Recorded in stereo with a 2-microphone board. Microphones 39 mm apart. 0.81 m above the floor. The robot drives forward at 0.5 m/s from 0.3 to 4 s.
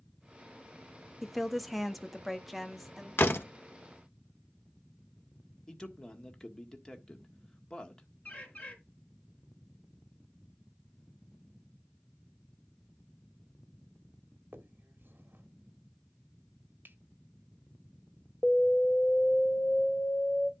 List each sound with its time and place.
1.2 s a woman speaking: centre (ahead or behind), 0.7 m
3.2 s a door slam: 75° left (ahead or behind), 1.3 m; by 3.5 s 85° left, 1.3 m
5.7 s a man speaking: 20° left (ahead or behind), 1.4 m
8.2 s a bird: 45° left (ahead or behind), 3 m
14.5 s a finger snap: 65° right (ahead or behind), 1.6 m
18.4 s an alarm: 25° left (ahead or behind), 0.6 m